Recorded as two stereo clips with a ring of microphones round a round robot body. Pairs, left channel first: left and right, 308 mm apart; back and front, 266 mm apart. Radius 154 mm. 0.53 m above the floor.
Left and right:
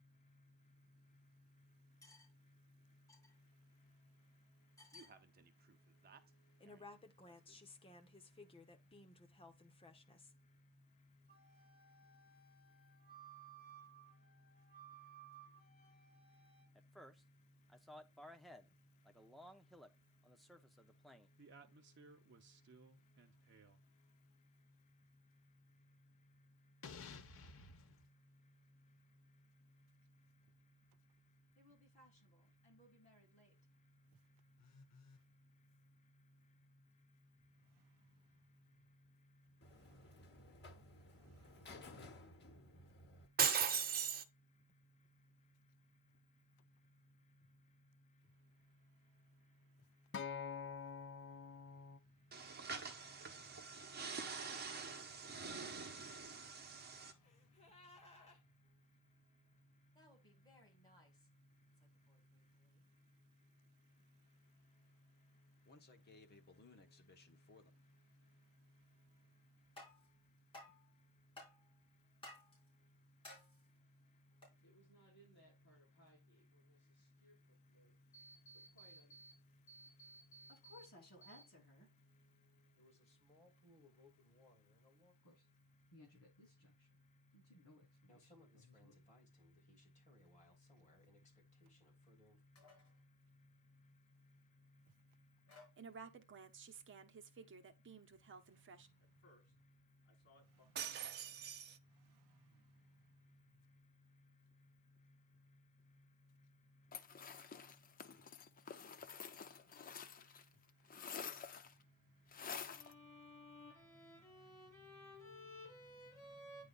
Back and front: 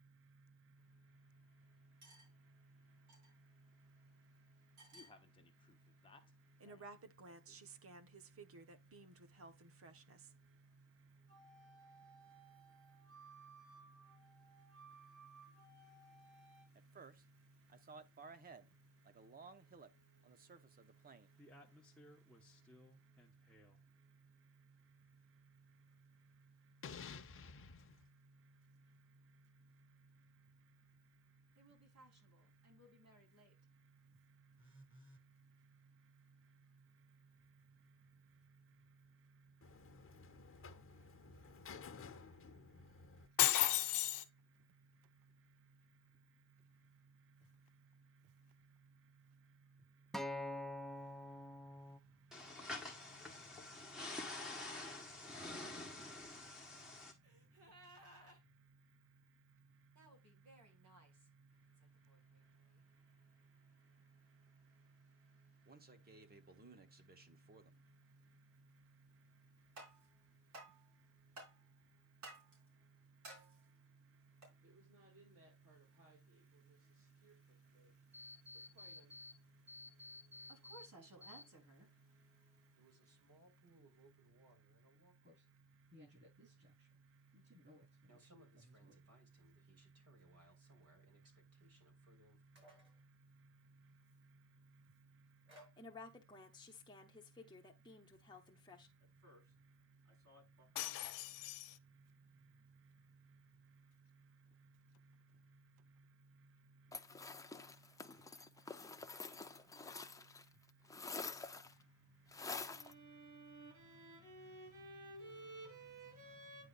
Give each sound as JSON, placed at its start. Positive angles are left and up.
{"t": 2.0, "sound": "cutlery clinking", "azimuth_deg": 10, "distance_m": 3.0}
{"t": 4.9, "sound": "a man speaking", "azimuth_deg": -120, "distance_m": 0.8}
{"t": 6.6, "sound": "a woman speaking", "azimuth_deg": 20, "distance_m": 1.0}
{"t": 11.3, "sound": "a flute", "azimuth_deg": 25, "distance_m": 3.5}
{"t": 16.8, "sound": "a man speaking", "azimuth_deg": 0, "distance_m": 0.7}
{"t": 21.4, "sound": "a man speaking", "azimuth_deg": -95, "distance_m": 0.7}
{"t": 26.8, "sound": "an explosion", "azimuth_deg": 140, "distance_m": 0.8}
{"t": 31.6, "sound": "a woman speaking", "azimuth_deg": 20, "distance_m": 4.5}
{"t": 34.6, "sound": "a phone buzzing", "azimuth_deg": 70, "distance_m": 2.5}
{"t": 39.6, "sound": "a buzzer", "azimuth_deg": 145, "distance_m": 1.1}
{"t": 43.4, "sound": "breaking glass", "azimuth_deg": -150, "distance_m": 0.7}
{"t": 50.1, "sound": "a guitar", "azimuth_deg": 90, "distance_m": 0.6}
{"t": 52.3, "sound": "breathing", "azimuth_deg": -85, "distance_m": 1.3}
{"t": 57.2, "sound": "a gasp", "azimuth_deg": 20, "distance_m": 2.5}
{"t": 60.0, "sound": "a woman speaking", "azimuth_deg": 10, "distance_m": 4.0}
{"t": 65.7, "sound": "a man speaking", "azimuth_deg": 40, "distance_m": 1.2}
{"t": 69.8, "sound": "tapping", "azimuth_deg": 15, "distance_m": 4.0}
{"t": 74.6, "sound": "a woman speaking", "azimuth_deg": 35, "distance_m": 4.5}
{"t": 78.1, "sound": "an alarm clock", "azimuth_deg": 20, "distance_m": 6.5}
{"t": 80.5, "sound": "a woman speaking", "azimuth_deg": 30, "distance_m": 5.0}
{"t": 82.8, "sound": "a man speaking", "azimuth_deg": 20, "distance_m": 3.0}
{"t": 85.2, "sound": "a man speaking", "azimuth_deg": 50, "distance_m": 5.5}
{"t": 88.1, "sound": "a man speaking", "azimuth_deg": 25, "distance_m": 3.0}
{"t": 92.5, "sound": "dishes clattering", "azimuth_deg": 45, "distance_m": 5.0}
{"t": 95.8, "sound": "a woman speaking", "azimuth_deg": -115, "distance_m": 1.0}
{"t": 99.0, "sound": "a man speaking", "azimuth_deg": 35, "distance_m": 5.0}
{"t": 100.8, "sound": "breaking glass", "azimuth_deg": -150, "distance_m": 0.6}
{"t": 106.9, "sound": "dishes clattering", "azimuth_deg": 115, "distance_m": 0.5}
{"t": 112.8, "sound": "a violin", "azimuth_deg": 10, "distance_m": 3.0}